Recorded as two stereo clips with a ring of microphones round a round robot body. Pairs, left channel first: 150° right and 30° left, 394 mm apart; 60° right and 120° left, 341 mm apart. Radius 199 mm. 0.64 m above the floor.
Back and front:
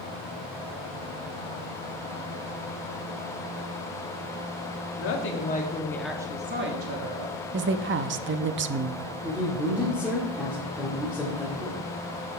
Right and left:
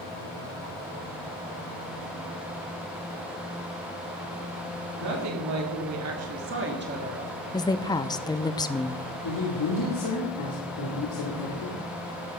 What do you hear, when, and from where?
4.9 s a woman speaking: 160° left, 2 m; by 7.3 s 50° left, 1.8 m
7.5 s a woman speaking: 5° left, 0.5 m
9.2 s a man speaking: 55° right, 1.9 m